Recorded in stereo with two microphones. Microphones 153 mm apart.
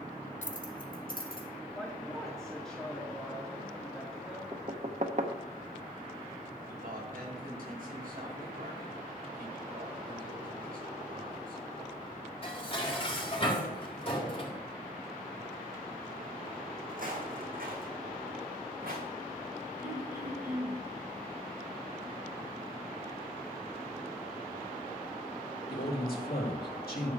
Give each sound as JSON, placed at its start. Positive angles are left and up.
{"t": 0.4, "sound": "keys jangling", "side_deg": 55, "distance_m": 0.8}
{"t": 1.7, "sound": "a woman speaking", "side_deg": 0, "distance_m": 3.0}
{"t": 4.5, "sound": "knocking", "side_deg": -50, "distance_m": 0.9}
{"t": 6.7, "sound": "a man speaking", "side_deg": -70, "distance_m": 5.0}
{"t": 12.4, "sound": "dishes clattering", "side_deg": 40, "distance_m": 3.0}
{"t": 16.9, "sound": "footsteps", "side_deg": -65, "distance_m": 3.0}
{"t": 19.8, "sound": "throat clearing", "side_deg": -80, "distance_m": 6.5}
{"t": 25.7, "sound": "a man speaking", "side_deg": 80, "distance_m": 3.0}